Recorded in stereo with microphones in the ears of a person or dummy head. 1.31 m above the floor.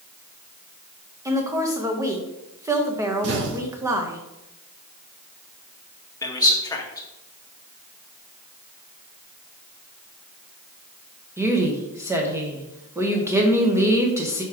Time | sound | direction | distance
1.2 | a woman speaking | 5° right (ahead or behind) | 1.0 m
3.2 | an explosion | 60° right (ahead or behind) | 0.8 m
6.2 | a man speaking | 30° left (ahead or behind) | 1.2 m
11.4 | a woman speaking | 5° right (ahead or behind) | 1.2 m